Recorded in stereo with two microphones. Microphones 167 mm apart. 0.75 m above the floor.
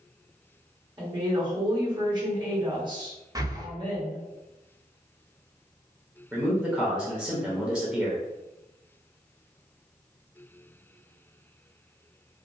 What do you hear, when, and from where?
1.0 s a woman speaking: 30° right (ahead or behind), 1.6 m
3.4 s breathing: 25° right (ahead or behind), 0.5 m
6.3 s a man speaking: 5° right (ahead or behind), 0.7 m